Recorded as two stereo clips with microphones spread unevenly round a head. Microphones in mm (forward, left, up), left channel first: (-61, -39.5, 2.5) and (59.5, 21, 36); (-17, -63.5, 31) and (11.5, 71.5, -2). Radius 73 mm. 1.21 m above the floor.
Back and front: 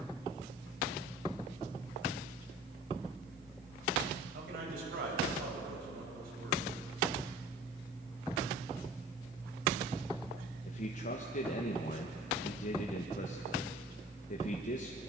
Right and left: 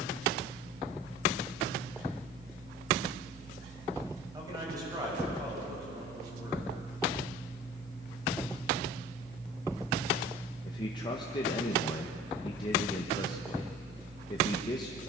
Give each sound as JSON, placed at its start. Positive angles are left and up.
{"t": 4.3, "sound": "a man speaking", "azimuth_deg": 10, "distance_m": 7.0}
{"t": 10.7, "sound": "a man speaking", "azimuth_deg": -165, "distance_m": 1.5}